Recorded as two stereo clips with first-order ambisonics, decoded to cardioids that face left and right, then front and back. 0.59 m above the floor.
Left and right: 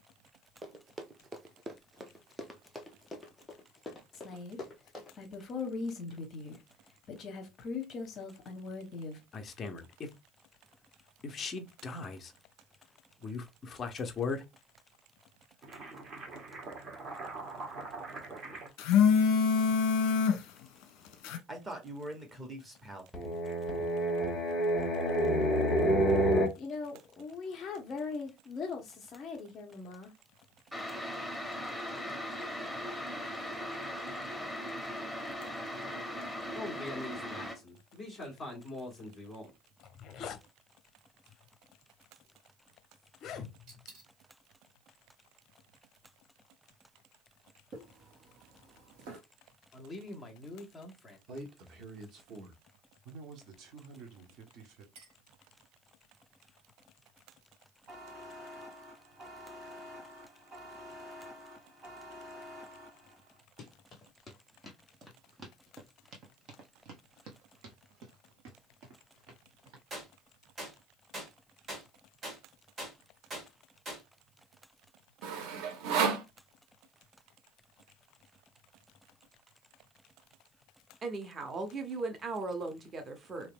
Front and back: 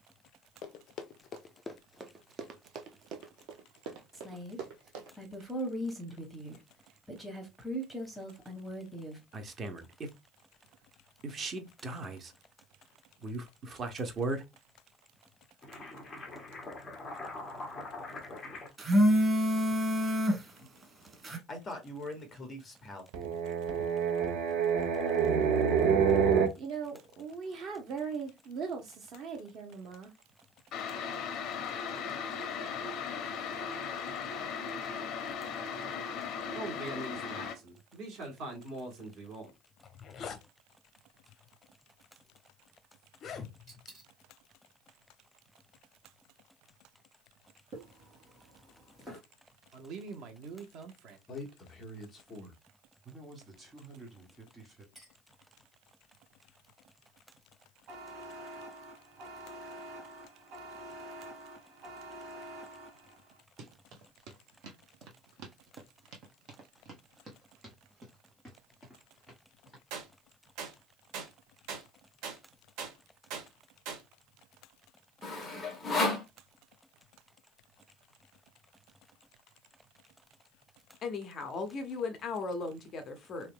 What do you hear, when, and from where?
0.6 s running footsteps: 25° right, 0.9 m; by 5.1 s 170° left, 1.7 m
4.1 s a woman speaking: 90° left, 1.0 m
9.3 s a man speaking: 135° left, 0.7 m
15.6 s boiling: 70° right, 1.3 m
18.8 s a phone buzzing: 110° left, 1.0 m
21.5 s a man speaking: 40° right, 1.0 m
23.1 s singing: 175° left, 1.0 m
26.6 s a woman speaking: 145° left, 0.7 m
30.7 s boiling: 5° right, 0.8 m
36.5 s a man speaking: 170° left, 2 m
39.8 s a zipper: 50° left, 0.5 m
43.7 s a dropped coin: 110° right, 2.0 m
47.7 s footsteps: 145° right, 1.7 m; by 49.2 s 90° right, 1.9 m
49.7 s a man speaking: 170° left, 0.9 m
51.3 s a man speaking: 65° right, 1.2 m
53.0 s a man speaking: 110° right, 1.2 m
55.0 s a clink: 95° right, 1.7 m
57.9 s a buzzer: 145° right, 1.6 m
63.6 s running footsteps: 155° left, 1.4 m; by 69.8 s 90° right, 2.5 m
69.9 s a gunshot: 160° right, 1.3 m
75.2 s sawing: 75° right, 1.0 m
81.0 s a woman speaking: 35° right, 0.7 m